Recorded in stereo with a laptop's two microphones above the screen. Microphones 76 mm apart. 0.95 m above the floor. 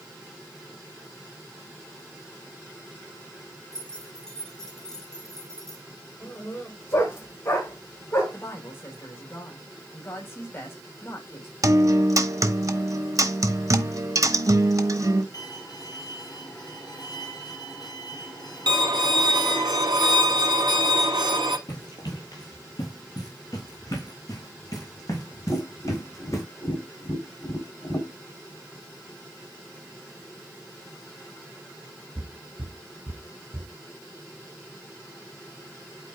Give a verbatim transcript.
The Bible says there is a God, and God sees best not to explain.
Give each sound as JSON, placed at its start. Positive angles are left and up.
{"t": 3.7, "sound": "keys jangling", "side_deg": 10, "distance_m": 3.5}
{"t": 6.2, "sound": "a dog barking", "side_deg": 35, "distance_m": 8.0}
{"t": 8.3, "sound": "a woman speaking", "side_deg": 30, "distance_m": 5.5}
{"t": 11.6, "sound": "a guitar", "side_deg": -50, "distance_m": 0.9}
{"t": 15.3, "sound": "a violin", "side_deg": 60, "distance_m": 6.5}
{"t": 18.7, "sound": "a violin", "side_deg": -70, "distance_m": 1.2}
{"t": 21.7, "sound": "running footsteps", "side_deg": 60, "distance_m": 6.0}
{"t": 25.5, "sound": "tapping", "side_deg": 50, "distance_m": 4.5}
{"t": 32.1, "sound": "footsteps", "side_deg": -35, "distance_m": 1.2}